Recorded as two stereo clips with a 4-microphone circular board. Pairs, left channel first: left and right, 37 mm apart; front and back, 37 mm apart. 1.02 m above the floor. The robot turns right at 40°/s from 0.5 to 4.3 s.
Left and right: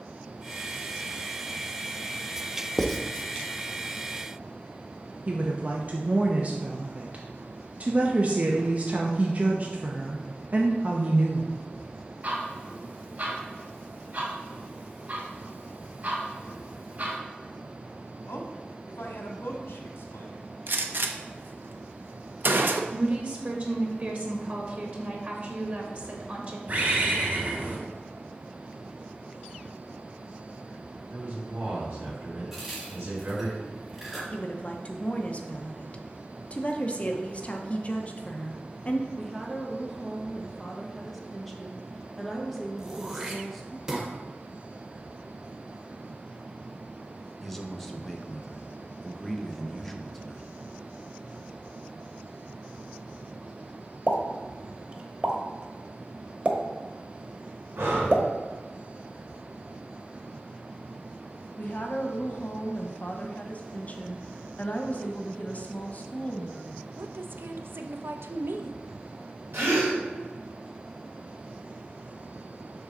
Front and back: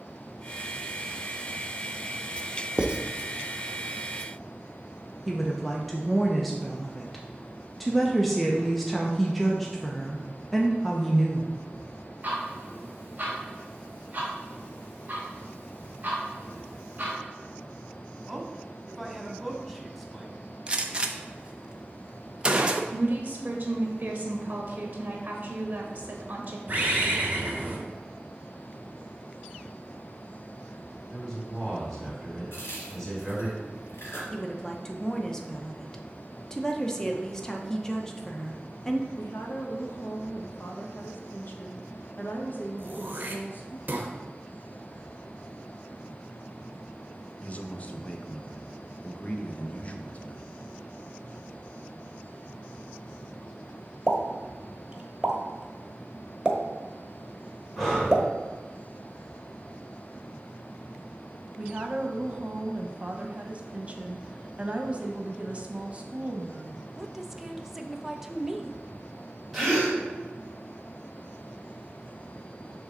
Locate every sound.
2.8 s writing: 175° left, 0.6 m; by 3.0 s 175° right, 0.6 m
5.3 s a woman speaking: 80° right, 0.8 m
12.2 s ticking: 130° right, 2.5 m
18.3 s a man speaking: 85° left, 1.6 m
20.7 s a gunshot: 115° right, 0.6 m
22.9 s a woman speaking: 135° right, 1.6 m
26.7 s a bird: 130° right, 2.5 m
31.1 s a man speaking: 90° right, 3.5 m
32.5 s a crack: 5° right, 2.5 m
34.3 s a woman speaking: 65° left, 0.8 m
39.2 s a woman speaking: 5° left, 1.3 m
42.8 s throat clearing: 155° right, 1.0 m
47.4 s a man speaking: 10° left, 0.8 m
54.1 s a pop: 125° right, 1.0 m
57.8 s breathing: 85° right, 1.8 m
61.6 s a woman speaking: 125° left, 1.0 m
67.0 s a woman speaking: 95° right, 0.6 m
69.5 s a gasp: 90° right, 2.5 m